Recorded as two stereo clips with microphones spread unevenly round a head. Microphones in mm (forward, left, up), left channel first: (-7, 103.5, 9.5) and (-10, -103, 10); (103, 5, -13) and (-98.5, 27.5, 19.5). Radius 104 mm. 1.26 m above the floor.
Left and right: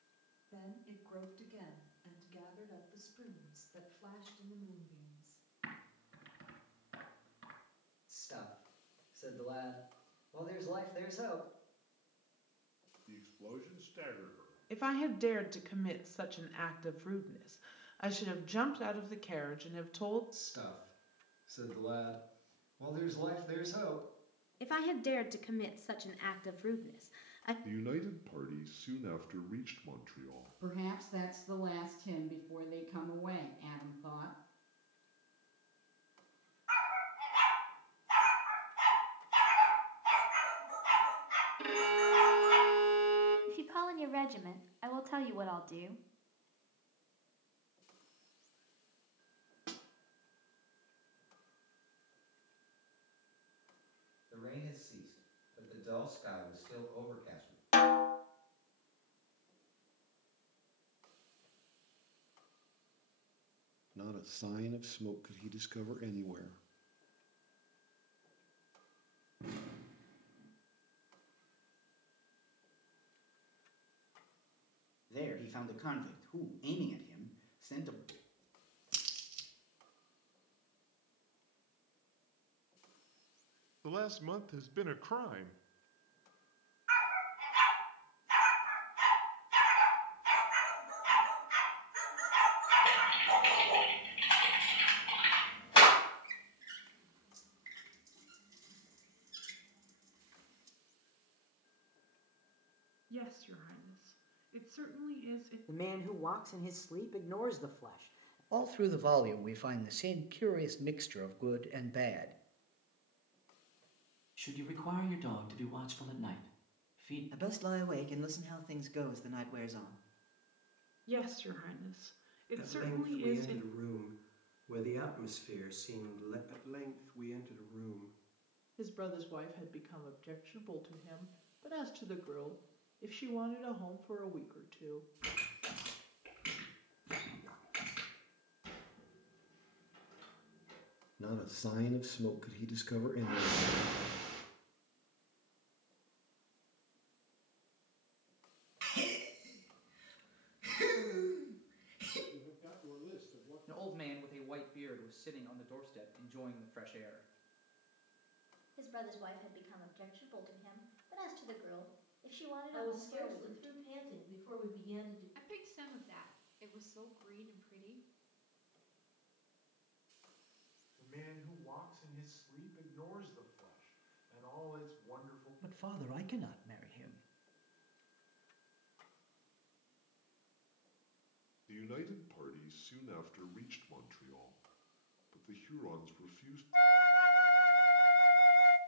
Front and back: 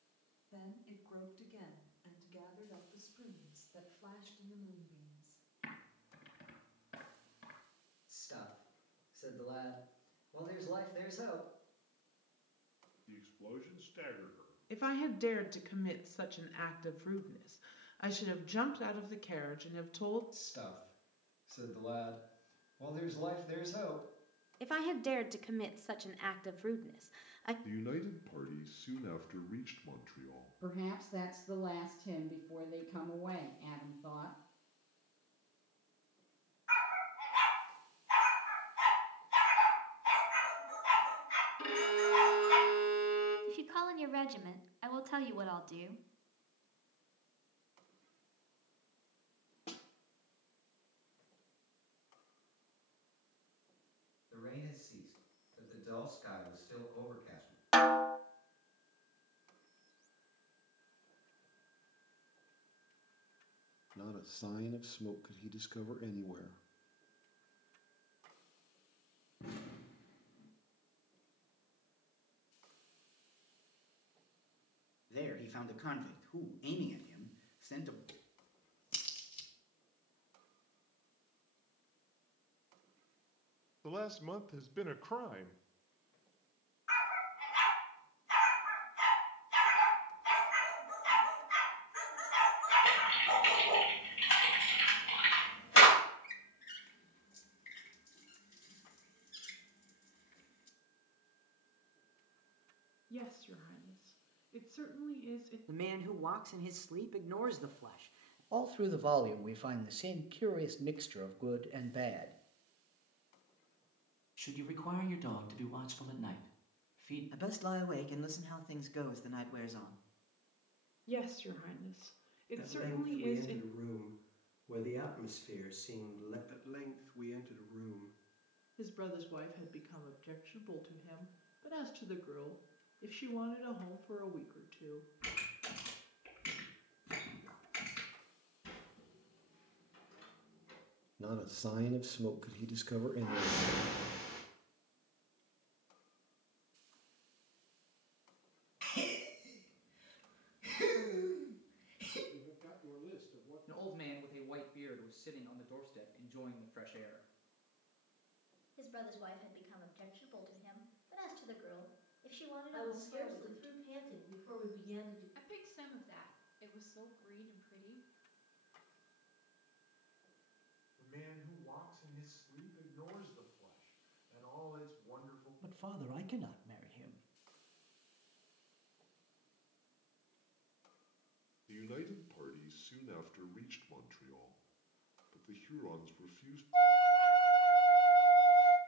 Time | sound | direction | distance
0.5 | a woman speaking | 10° left | 2 m
5.6 | typing on a keyboard | 60° right | 2.5 m
8.1 | a man speaking | 10° left | 5.5 m
13.1 | a man speaking | 15° right | 1.5 m
14.7 | a woman speaking | straight ahead | 0.9 m
20.3 | a man speaking | 60° right | 2.5 m
24.6 | a woman speaking | 80° left | 0.6 m
27.6 | a man speaking | 40° right | 0.6 m
30.6 | a woman speaking | 75° right | 1.1 m
36.7 | a dog barking | 20° left | 4 m
41.6 | a violin | straight ahead | 3 m
43.5 | a woman speaking | 170° right | 0.7 m
49.7 | a snare drum | 60° right | 1.1 m
54.3 | a man speaking | 20° right | 4.5 m
57.7 | a snare drum | 100° left | 0.6 m
64.0 | a man speaking | 55° right | 0.6 m
69.4 | an explosion | 45° right | 1.1 m
75.1 | a man speaking | 20° left | 1.4 m
78.1 | a crack | 70° right | 1.5 m
83.8 | a man speaking | 95° right | 0.6 m
86.9 | a dog barking | 45° right | 3.5 m
92.8 | typing on a keyboard | 25° left | 4.5 m
96.2 | a squeak | 30° right | 1.3 m
103.1 | a woman speaking | 80° right | 1.9 m
105.7 | a man speaking | 165° left | 0.5 m
108.5 | a man speaking | 120° right | 0.7 m
114.4 | a man speaking | 30° left | 2.5 m
117.3 | a man speaking | 35° right | 1.1 m
121.1 | a woman speaking | 65° right | 1.1 m
122.6 | a man speaking | 70° right | 2.5 m
126.5 | a man speaking | 10° right | 1.7 m
128.8 | a woman speaking | straight ahead | 1.3 m
135.2 | a pop | 5° right | 4.5 m
138.6 | a sliding door | 20° left | 5 m
141.2 | a man speaking | 105° left | 0.7 m
143.2 | a whoosh | 30° right | 3.5 m
148.8 | a gasp | 55° right | 3 m
152.3 | a man speaking | 30° left | 6 m
153.7 | a man speaking | straight ahead | 1.0 m
158.8 | a woman speaking | 20° right | 3 m
162.7 | a woman speaking | 25° left | 6 m
165.3 | a woman speaking | 40° right | 1.9 m
171.0 | a man speaking | 10° left | 4.5 m
175.6 | a man speaking | 120° right | 0.8 m
181.7 | a man speaking | 40° left | 1.1 m
186.7 | a flute | 60° left | 0.6 m